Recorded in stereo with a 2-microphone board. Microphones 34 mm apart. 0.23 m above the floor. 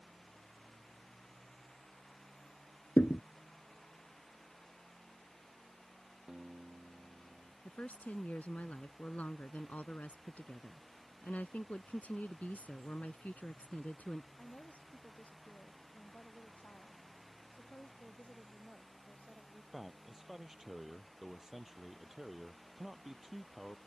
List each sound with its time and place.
3.0 s a thud: 75° left (ahead or behind)
6.3 s a guitar: 25° right (ahead or behind)
7.7 s a woman speaking: 50° left (ahead or behind)
14.4 s a woman speaking: 45° left (ahead or behind)
19.7 s a man speaking: 15° right (ahead or behind)